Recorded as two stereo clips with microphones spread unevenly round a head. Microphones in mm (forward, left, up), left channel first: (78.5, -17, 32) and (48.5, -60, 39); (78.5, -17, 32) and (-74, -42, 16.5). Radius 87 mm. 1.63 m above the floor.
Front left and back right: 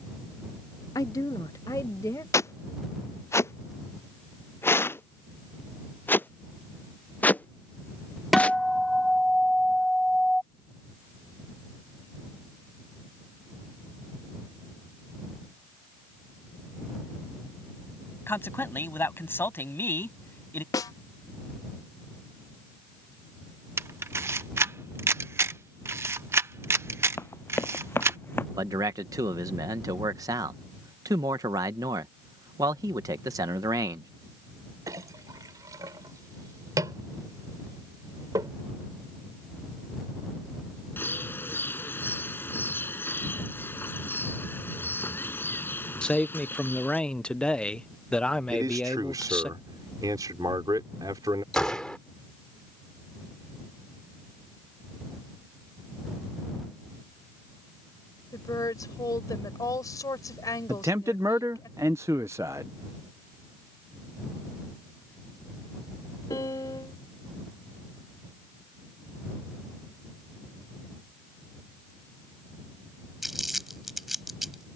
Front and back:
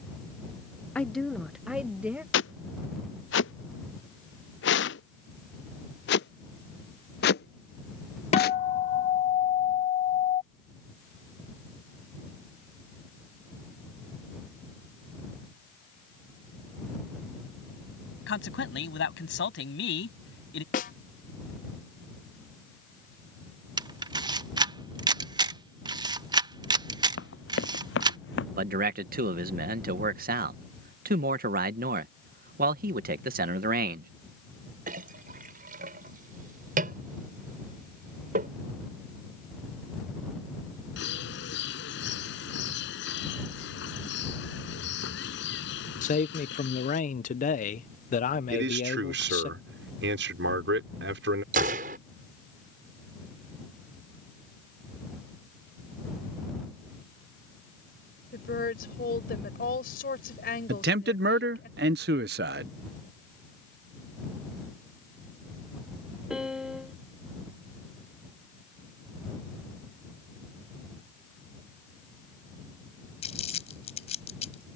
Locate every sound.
0.9 s a woman speaking: 95° left; by 2.2 s 105° left
2.3 s footsteps: 30° left; by 8.6 s 10° right
8.3 s a guitar: 35° right
18.3 s a man speaking: 10° left
20.7 s a snare drum: 55° left
23.8 s a camera shutter: 105° right
27.2 s running footsteps: 15° left; by 28.5 s 10° left
28.6 s a man speaking: 140° right
34.9 s a clink: 135° right
41.0 s a bird: 5° left
46.0 s a man speaking: 20° right
48.5 s a man speaking: 170° right
51.5 s a gunshot: 145° left
58.3 s a woman speaking: 50° left
60.7 s a man speaking: 175° right
66.3 s a piano: 100° left
73.2 s crumpling: 40° right